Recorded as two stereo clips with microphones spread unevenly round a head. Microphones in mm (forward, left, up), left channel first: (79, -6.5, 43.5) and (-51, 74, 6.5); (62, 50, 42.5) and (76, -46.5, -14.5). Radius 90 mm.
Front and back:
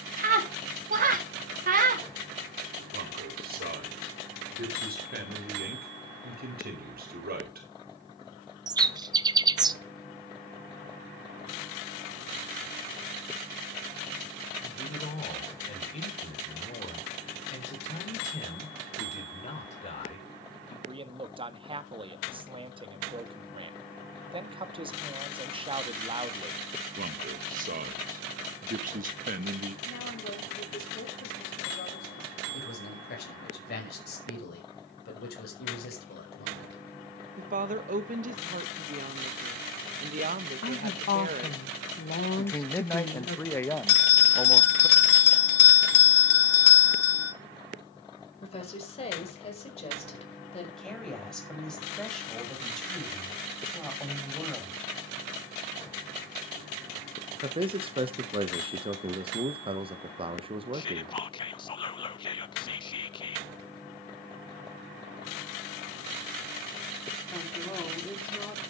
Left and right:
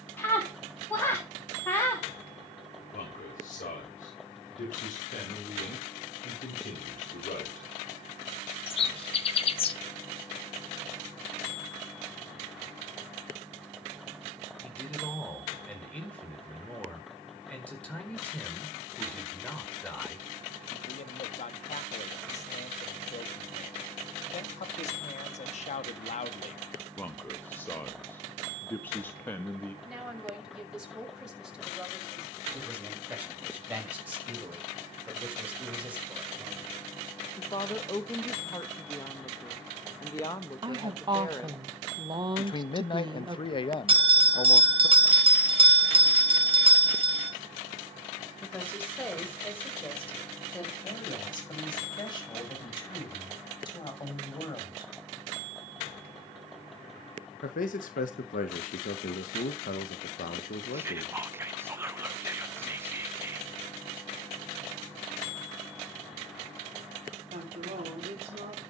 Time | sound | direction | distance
0.2 | a scream | 175° right | 2.5 m
2.9 | a man speaking | 125° left | 5 m
8.7 | a bird | 160° left | 0.6 m
14.6 | a man speaking | 20° left | 4.5 m
20.9 | a man speaking | 90° left | 1.3 m
27.0 | a man speaking | 175° right | 1.1 m
29.9 | a woman speaking | straight ahead | 7 m
32.5 | a man speaking | 10° right | 6 m
37.4 | a woman speaking | straight behind | 1.2 m
40.6 | a woman speaking | 75° right | 1.2 m
42.4 | a man speaking | 50° left | 0.9 m
43.9 | a bell | 35° right | 1.6 m
48.4 | a woman speaking | 20° left | 5 m
50.8 | a woman speaking | 55° left | 5 m
57.4 | a man speaking | 105° left | 1.2 m
60.7 | whispering | 100° right | 0.6 m
67.3 | a woman speaking | 115° right | 2.5 m